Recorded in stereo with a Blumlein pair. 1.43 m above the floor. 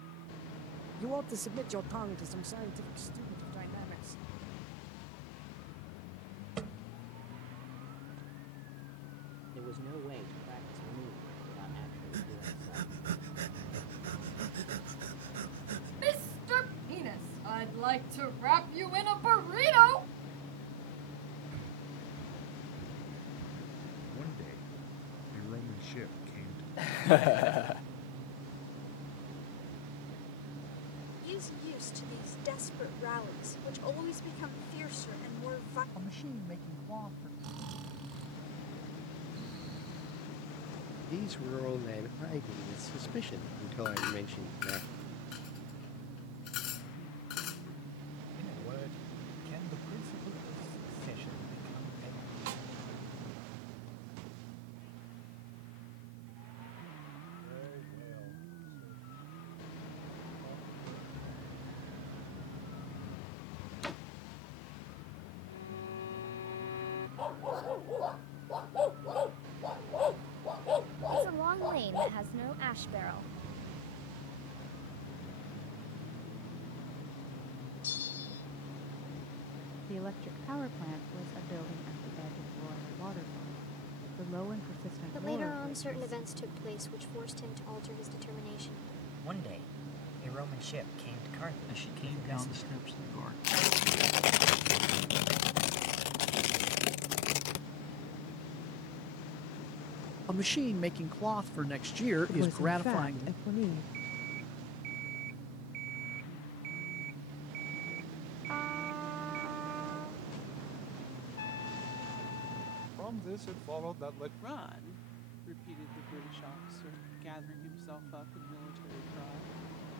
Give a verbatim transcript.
You ought to submit your tongue to some scientific student of dynamics. There was no way to practice a move without actually doing so. Mister Penis, I'd like to wrap you in a burrito! One day, a Roman ship came to... He's used to these desperate rallies, which always become fiercer and more violent. A machine making cloth for... These rural men eyed me with suspicion until I mentioned that. In a word, can the principle of succession become evident? Very well. It's a long lane that has no ash barrel. The electric power plant was a building at the edge of Royal Waterfall. The low and persistent But later on, certain events took place which forced him to alter his determination. One day, a Roman ship came to Carthage. As she came down the steps of the garden. A machine making cloth for next year is gratifying. From this it followed that like run, repeated the British officer, gathering himself up in military pride.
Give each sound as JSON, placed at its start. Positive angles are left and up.
{"t": 1.0, "sound": "a man speaking", "azimuth_deg": -5}
{"t": 6.6, "sound": "a thud", "azimuth_deg": -25}
{"t": 9.5, "sound": "a man speaking", "azimuth_deg": -35}
{"t": 12.1, "sound": "breathing", "azimuth_deg": -60}
{"t": 16.0, "sound": "a shout", "azimuth_deg": -45}
{"t": 21.5, "sound": "breathing", "azimuth_deg": -55}
{"t": 24.1, "sound": "a man speaking", "azimuth_deg": 35}
{"t": 26.8, "sound": "laughter", "azimuth_deg": 45}
{"t": 31.2, "sound": "a woman speaking", "azimuth_deg": 55}
{"t": 36.0, "sound": "a man speaking", "azimuth_deg": 5}
{"t": 37.4, "sound": "snoring", "azimuth_deg": -35}
{"t": 41.1, "sound": "a man speaking", "azimuth_deg": 25}
{"t": 43.9, "sound": "dishes clattering", "azimuth_deg": 35}
{"t": 48.4, "sound": "a man speaking", "azimuth_deg": -45}
{"t": 52.5, "sound": "a snare drum", "azimuth_deg": -50}
{"t": 57.4, "sound": "a man speaking", "azimuth_deg": -60}
{"t": 63.8, "sound": "a door slam", "azimuth_deg": 5}
{"t": 65.5, "sound": "a violin", "azimuth_deg": 70}
{"t": 67.2, "sound": "a dog barking", "azimuth_deg": 25}
{"t": 71.1, "sound": "a woman speaking", "azimuth_deg": -60}
{"t": 77.8, "sound": "a bell", "azimuth_deg": 60}
{"t": 79.9, "sound": "a woman speaking", "azimuth_deg": -5}
{"t": 85.1, "sound": "a woman speaking", "azimuth_deg": 10}
{"t": 89.2, "sound": "a man speaking", "azimuth_deg": -10}
{"t": 91.7, "sound": "a man speaking", "azimuth_deg": 20}
{"t": 93.4, "sound": "tearing paper", "azimuth_deg": 45}
{"t": 100.3, "sound": "a man speaking", "azimuth_deg": 0}
{"t": 102.3, "sound": "a woman speaking", "azimuth_deg": 40}
{"t": 103.9, "sound": "an alarm clock", "azimuth_deg": -40}
{"t": 108.5, "sound": "a trumpet", "azimuth_deg": -30}
{"t": 111.4, "sound": "a trumpet", "azimuth_deg": 65}
{"t": 113.0, "sound": "a man speaking", "azimuth_deg": -10}
{"t": 114.4, "sound": "a woman speaking", "azimuth_deg": 10}